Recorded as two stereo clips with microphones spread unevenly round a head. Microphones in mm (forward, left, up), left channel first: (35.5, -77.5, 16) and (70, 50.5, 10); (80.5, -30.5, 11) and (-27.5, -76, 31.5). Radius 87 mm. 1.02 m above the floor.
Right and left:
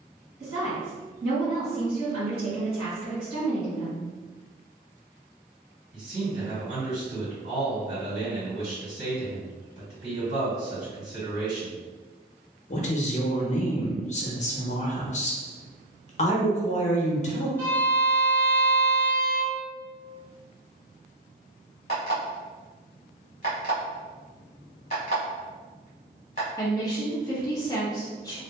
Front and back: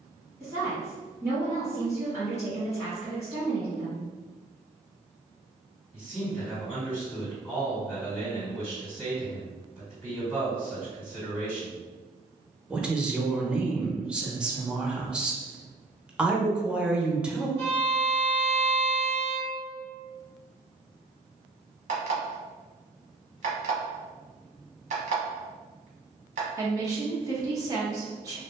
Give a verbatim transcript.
Besides, no one else seems to have undertaken the task of exterminating them. He seemed to have understood all that Olenin wished to say to him, but to be above such consideration. What is your name, Sinister Marhaus? I require you tell... Admission fifty cents. Ch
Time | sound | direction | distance
0.4 | a woman speaking | 110° left | 1.7 m
5.9 | a man speaking | 105° left | 1.9 m
12.7 | a woman speaking | 70° right | 0.8 m
17.6 | a violin | 155° left | 1.4 m
21.9 | an alarm clock | 155° right | 1.0 m
26.6 | a woman speaking | 115° right | 0.6 m